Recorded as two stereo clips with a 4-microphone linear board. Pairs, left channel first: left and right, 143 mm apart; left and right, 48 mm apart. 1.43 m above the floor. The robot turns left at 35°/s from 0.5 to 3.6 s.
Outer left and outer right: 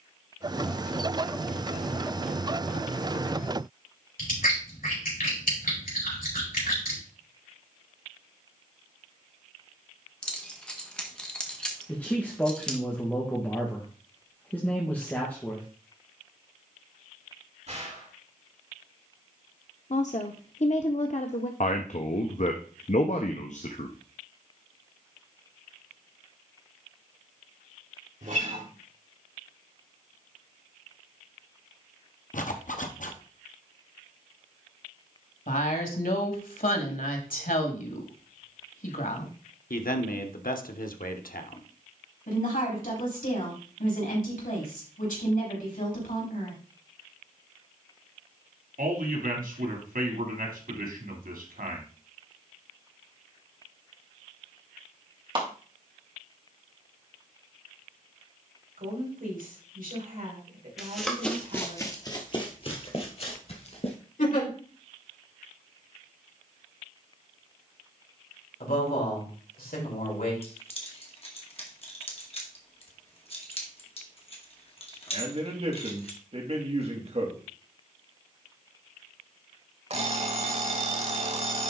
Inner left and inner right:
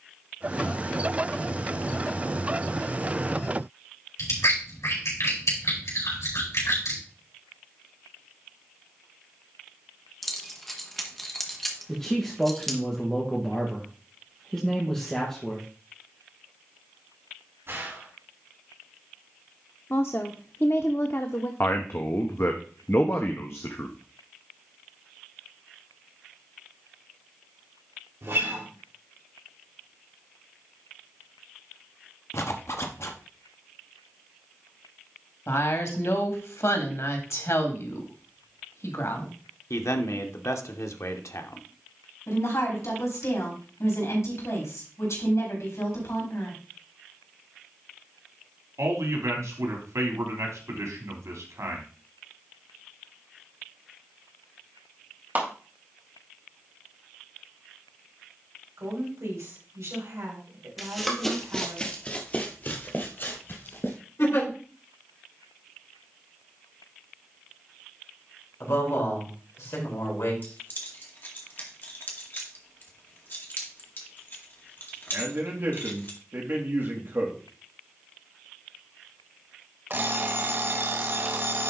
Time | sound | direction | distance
4.2 | chewing | 85° left | 4.5 m
10.2 | keys jangling | 5° left (ahead or behind) | 1.4 m
11.9 | a man speaking | 10° left (ahead or behind) | 1.5 m
17.7 | a gunshot | 50° right (ahead or behind) | 5.5 m
19.9 | a woman speaking | 55° left (ahead or behind) | 0.6 m
21.6 | a man speaking | 55° left (ahead or behind) | 0.8 m
28.2 | a guitar | 60° right (ahead or behind) | 4 m
32.3 | a zipper | 65° left (ahead or behind) | 0.9 m
35.5 | a woman speaking | 70° left (ahead or behind) | 2.0 m
39.7 | a man speaking | 80° left | 1.1 m
42.3 | a woman speaking | 85° left | 4 m
48.8 | a man speaking | 85° right | 3 m
55.4 | a clap | 35° right (ahead or behind) | 3 m
58.8 | a woman speaking | 75° right (ahead or behind) | 4.5 m
60.8 | running footsteps | centre (ahead or behind) | 1.8 m
64.2 | a giggle | 75° left (ahead or behind) | 4 m
68.6 | a man speaking | 85° left | 4 m
70.4 | keys jangling | 45° left (ahead or behind) | 1.9 m
75.1 | a man speaking | 45° right (ahead or behind) | 2.5 m
79.9 | an alarm clock | 50° right (ahead or behind) | 1.0 m